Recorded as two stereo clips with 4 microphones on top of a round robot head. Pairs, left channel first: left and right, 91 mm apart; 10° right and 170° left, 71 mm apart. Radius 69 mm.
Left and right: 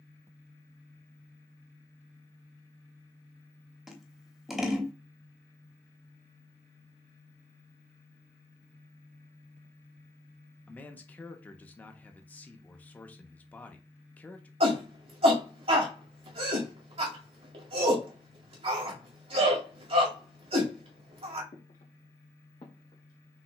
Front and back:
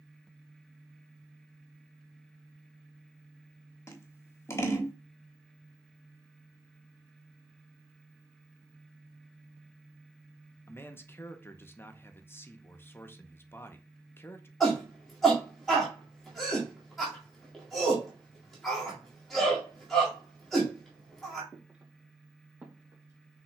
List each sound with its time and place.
3.9 s scissors: straight ahead, 1.0 m
10.7 s a man speaking: 25° left, 0.8 m
14.6 s a shout: 100° right, 2.0 m
21.5 s footsteps: 85° left, 2.5 m; by 23.5 s 145° left, 1.8 m